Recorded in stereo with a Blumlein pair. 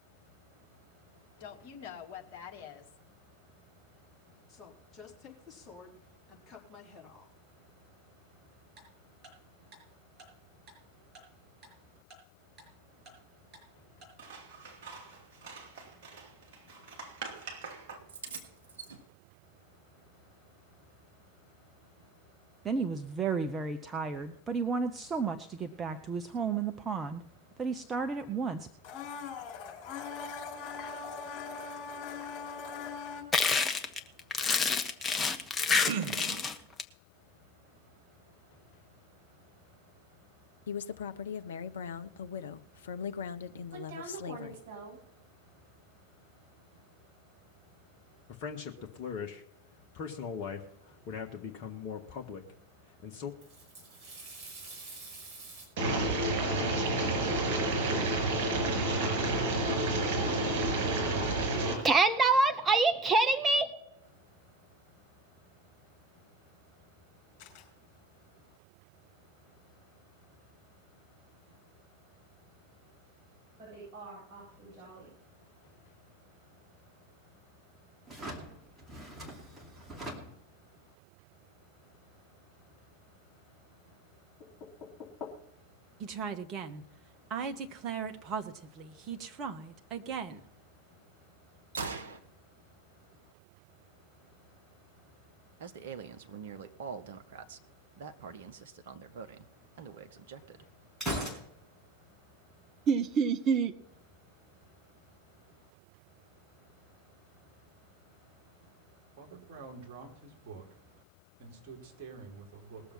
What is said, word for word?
Don't you know what that is? So just take the sword and cut my head off. Then he was very, very tired, but he wanted so much to get back to his home in the pond that he started at once He was the property of Mary Brown, a widow, firmly grounded in the love of slavery. For friendship to flourish, personal life would have to become more public, and so ten dollars? Are you kidding me? But they are awfully jolly. He tried again. I declare it positively. He tried again. As the aliens were nearly all Democrats, that party insisted on their voting, and the Whigs objected. Father Brown dropped his book and stood staring with a look of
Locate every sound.
1.4 s a woman speaking: 50° left, 2 m
4.5 s a woman speaking: 20° left, 4 m
8.8 s ticking: 25° right, 6 m
14.2 s scissors: 45° right, 2.5 m
18.1 s keys jangling: 60° right, 3 m
22.6 s a woman speaking: 20° right, 0.8 m
28.8 s a blender: 40° left, 4.5 m
33.3 s crushing: 15° left, 1.0 m
35.9 s throat clearing: 50° right, 0.9 m
40.7 s a woman speaking: 60° left, 0.7 m
43.7 s a woman speaking: 50° right, 8.5 m
48.3 s a man speaking: 40° left, 1.4 m
53.4 s a running tap: 30° right, 5.5 m
55.8 s boiling: 45° right, 5.5 m
61.9 s a shout: 20° right, 1.0 m
67.4 s a camera shutter: 45° left, 5 m
73.6 s a woman speaking: 35° right, 9 m
78.1 s a drawer: 15° right, 2.5 m
84.4 s knocking: 25° left, 3 m
86.0 s a woman speaking: 35° right, 1.3 m
91.8 s a gunshot: 65° right, 1.2 m
95.6 s a man speaking: 55° right, 1.2 m
101.0 s a gunshot: 15° right, 4.5 m
102.9 s laughter: 30° right, 0.8 m
109.2 s a man speaking: 40° right, 4.5 m